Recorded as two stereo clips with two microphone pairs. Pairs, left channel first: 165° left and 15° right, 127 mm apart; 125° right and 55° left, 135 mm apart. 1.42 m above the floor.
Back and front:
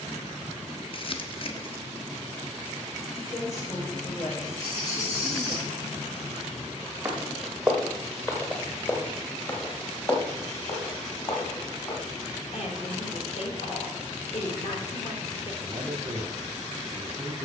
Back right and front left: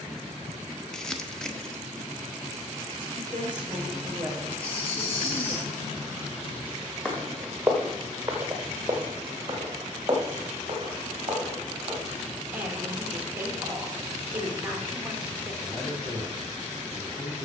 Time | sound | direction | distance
0.9 | crumpling | 155° left | 1.0 m
3.1 | a woman speaking | 135° left | 5.5 m
4.6 | a rattle | 170° right | 4 m
7.0 | footsteps | 70° right | 1.5 m
12.5 | a woman speaking | 130° left | 2 m
15.6 | a man speaking | 60° right | 1.4 m